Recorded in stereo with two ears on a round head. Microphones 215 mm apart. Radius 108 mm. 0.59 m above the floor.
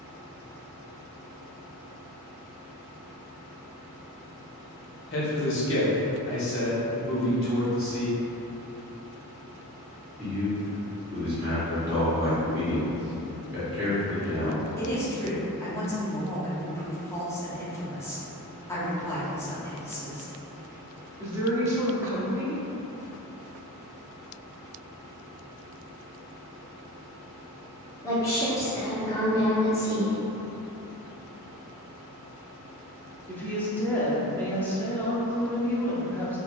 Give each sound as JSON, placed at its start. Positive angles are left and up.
{"t": 5.1, "sound": "a man speaking", "side_deg": 40, "distance_m": 1.0}
{"t": 10.2, "sound": "a man speaking", "side_deg": -15, "distance_m": 1.3}
{"t": 14.8, "sound": "a woman speaking", "side_deg": 10, "distance_m": 0.9}
{"t": 21.2, "sound": "a woman speaking", "side_deg": -10, "distance_m": 0.7}
{"t": 28.0, "sound": "a woman speaking", "side_deg": 15, "distance_m": 1.4}
{"t": 33.3, "sound": "a woman speaking", "side_deg": 5, "distance_m": 0.9}